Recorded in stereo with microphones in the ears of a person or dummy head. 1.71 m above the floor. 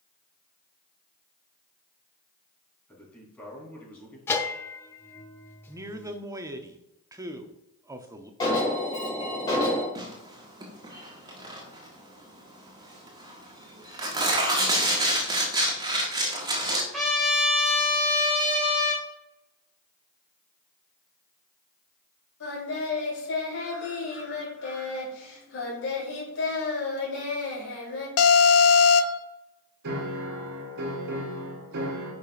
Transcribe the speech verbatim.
And the deep vowel, what he was looking for. Near the moiety, two of the loop.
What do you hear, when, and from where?
2.9 s a man speaking: 10° left (ahead or behind), 3.5 m
4.3 s a bell: 15° left (ahead or behind), 0.6 m
5.7 s a man speaking: 25° right (ahead or behind), 0.6 m
8.4 s an alarm: 25° left (ahead or behind), 2.5 m
9.9 s tearing paper: 25° right (ahead or behind), 1.3 m
16.9 s a trumpet: 5° left (ahead or behind), 2.5 m
22.4 s singing: 75° left (ahead or behind), 3 m
28.2 s an alarm: 75° left (ahead or behind), 0.6 m
29.8 s a piano: 70° right (ahead or behind), 1.5 m